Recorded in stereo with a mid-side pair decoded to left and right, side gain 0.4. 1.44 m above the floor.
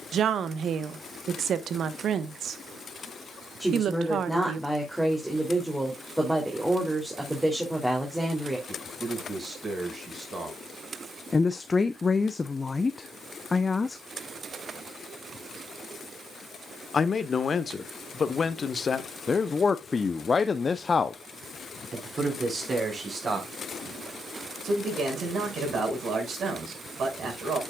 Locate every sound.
0.1 s a woman speaking: 65° right, 1.2 m
3.6 s a woman speaking: 10° right, 3 m
8.7 s a man speaking: 40° right, 5.5 m
11.3 s a woman speaking: 25° left, 0.7 m
16.9 s a man speaking: 40° left, 1.3 m
19.3 s a man speaking: 35° left, 0.7 m
21.9 s a man speaking: 40° right, 5 m
24.6 s a man speaking: 65° right, 6.5 m